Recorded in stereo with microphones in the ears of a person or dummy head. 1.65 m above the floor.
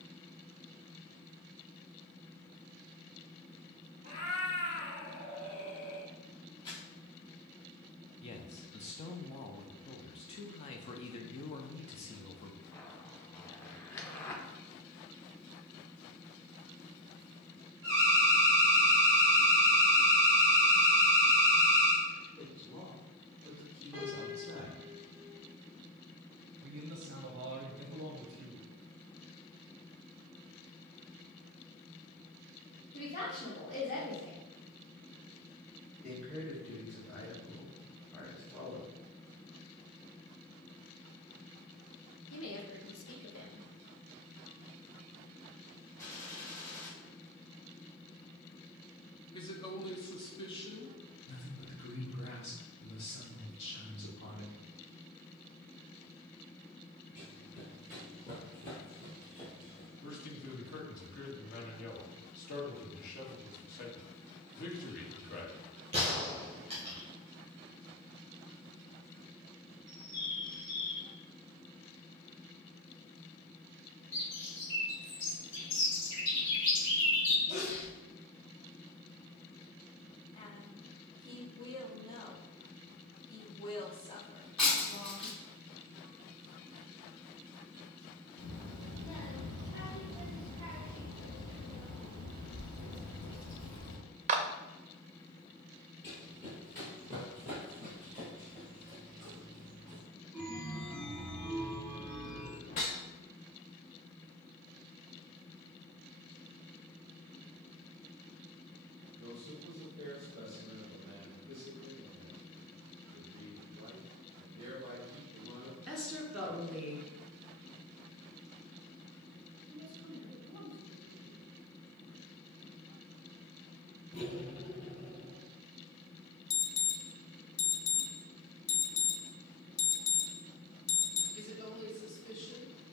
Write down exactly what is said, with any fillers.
Yes, a stone wall with pillars too high for either you or me to see over. It was locked, but the key was outside. Begin the Samovar and get along with you. To be fashionable is everything. The imperative duties of Idaho are as follows. You may have heard me speak of him. Is it only suspicion? Nothing but the green grass and the sunlight shines upon it. Bursting through the curtains appeared the man in yellow, startled and disheveled with excitement. Victory, he cried. Joseph was a fair specimen of a man physically limited, to breathe life, and thereby keep the blood of Esther Bellamy.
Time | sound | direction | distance
4.0 | a cat meowing | 50° left (ahead or behind) | 1.9 m
6.7 | crumpling | 25° left (ahead or behind) | 0.9 m
8.2 | a man speaking | 30° left (ahead or behind) | 0.5 m
12.7 | a zipper | 15° left (ahead or behind) | 0.7 m
17.8 | an alarm | 10° left (ahead or behind) | 0.8 m
22.4 | a woman speaking | 10° left (ahead or behind) | 2 m
23.9 | a piano | 5° right (ahead or behind) | 2.5 m
26.6 | a man speaking | 50° right (ahead or behind) | 0.6 m
32.9 | a woman speaking | 50° left (ahead or behind) | 1.2 m
36.0 | a man speaking | 10° left (ahead or behind) | 1.8 m
42.3 | a woman speaking | 70° left (ahead or behind) | 1.0 m
46.0 | a gunshot | 15° left (ahead or behind) | 1.6 m
49.3 | a woman speaking | 25° left (ahead or behind) | 0.7 m
51.3 | a man speaking | 60° left (ahead or behind) | 1.3 m
57.1 | running footsteps | 10° right (ahead or behind) | 1.9 m
60.0 | a man speaking | 50° left (ahead or behind) | 1.5 m
65.9 | a gunshot | 30° right (ahead or behind) | 1.9 m
69.9 | a bird | centre (ahead or behind) | 1.5 m
74.1 | a bird | 65° left (ahead or behind) | 1.1 m
77.5 | a sneeze | 50° left (ahead or behind) | 1.5 m
80.3 | a woman speaking | 25° left (ahead or behind) | 1.3 m
84.6 | breaking glass | 5° left (ahead or behind) | 1.9 m
88.4 | a child speaking | 20° left (ahead or behind) | 1.1 m
94.3 | a clap | 40° right (ahead or behind) | 0.5 m
96.0 | running footsteps | 20° left (ahead or behind) | 1.9 m
100.3 | a chime | 10° left (ahead or behind) | 2 m
102.7 | a whoosh | 35° left (ahead or behind) | 0.7 m
109.2 | a man speaking | 25° right (ahead or behind) | 1.4 m
115.9 | a woman speaking | centre (ahead or behind) | 1.6 m
119.7 | a man speaking | 40° left (ahead or behind) | 1.4 m
124.1 | cutlery clinking | 30° left (ahead or behind) | 1.9 m
126.5 | an alarm | 65° left (ahead or behind) | 1.1 m
131.3 | a woman speaking | 45° left (ahead or behind) | 2 m